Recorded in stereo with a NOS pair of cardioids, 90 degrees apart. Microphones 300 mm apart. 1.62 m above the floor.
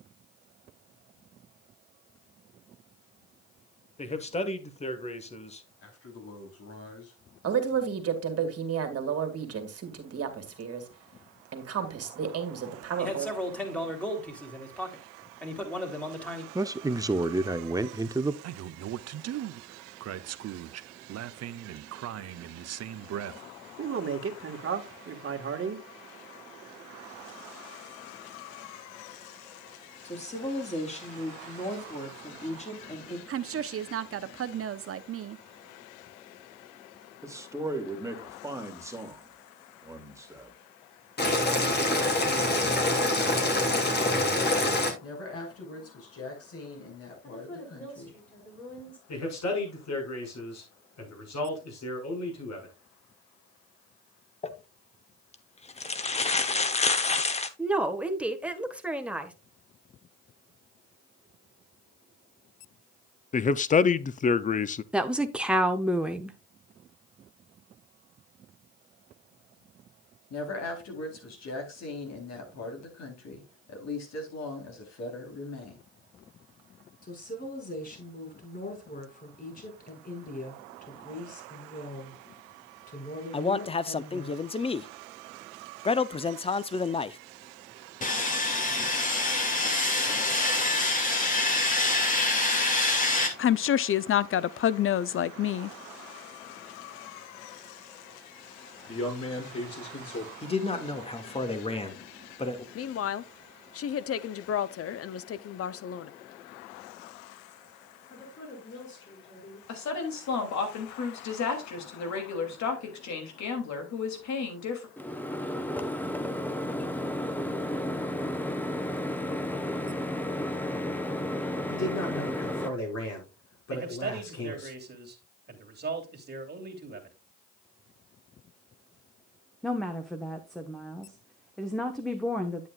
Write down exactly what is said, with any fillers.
They have studied, their graces, after the world's rise. A little of Egypt and Bohemia and the lower regions suited the upper spheres, encompassed the aims of the powerful. He had several ten dollar gold pieces in his pocket, and he put one of them on the tiny... Thus exhorted, I went into the... I don't know what to do, cried Scrooge, laughing and crying in the same breath. We will make it, Pencroft, replied Harding. So civilization moved northward from Egypt and... It I'm sure she has not got a pug nose like me. This story would make a fine song, one said. Never afterwards was Jack seen in that part of the country. They have studied their graces, and the result is there only too evident. No, indeed, it looks very nice. They have studied their graces. That was a cow mooing. Never afterwards was Jack seen in that part of the country, at least as long as a fetter remained. So civilization moved northward from Egypt and India to Greece and Rome. To northern I want to have something given to me. Gretel presents Hans with a knife. I'm sure she has not got a pug nose like me. The young man takes his consort. He did not know how far they ran, but it... Meanwhile, she had taken Gibraltar and was taking Barcelona. A sudden slump often proves disastrous to the regular stock exchange gambler who is paying different. He did not know how far they ran, but they have studied their graces, and the result is there only too evident. No matter for that, said Miles. It is not to be borne that...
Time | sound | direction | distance
4.0 | a man speaking | 20° left | 1.5 m
5.8 | a man speaking | 50° left | 3.5 m
7.4 | a woman speaking | 55° right | 2.5 m
13.0 | a man speaking | 5° left | 3 m
16.6 | a man speaking | 10° right | 0.7 m
18.4 | a man speaking | 60° right | 0.7 m
23.8 | a man speaking | 45° right | 1.7 m
30.1 | a woman speaking | 20° left | 3.5 m
33.3 | a woman speaking | 50° right | 0.8 m
37.2 | a man speaking | 10° right | 2.5 m
41.2 | boiling | 35° left | 2.5 m
45.0 | a woman speaking | 50° left | 5.5 m
47.2 | a woman speaking | 35° left | 3.5 m
49.1 | a man speaking | 60° left | 6 m
54.4 | crumpling | 20° left | 0.9 m
57.6 | a woman speaking | 5° right | 1.4 m
63.3 | a man speaking | 25° left | 0.5 m
64.9 | a woman speaking | 5° right | 0.7 m
70.3 | a woman speaking | 60° left | 3.5 m
77.0 | a woman speaking | 30° left | 5.5 m
83.3 | a man speaking | 20° left | 0.6 m
88.0 | sawing | 25° left | 2.5 m
93.4 | a woman speaking | 45° left | 0.6 m
98.9 | a man speaking | 50° left | 6.5 m
100.4 | a man speaking | 20° left | 2.0 m
102.8 | a woman speaking | 50° left | 0.7 m
108.1 | a woman speaking | 40° left | 6 m
109.7 | a woman speaking | 70° left | 3 m
115.0 | a microwave | 5° left | 0.9 m
121.7 | a man speaking | 60° left | 6 m
123.7 | a man speaking | 35° right | 2.5 m
129.6 | a woman speaking | straight ahead | 1.2 m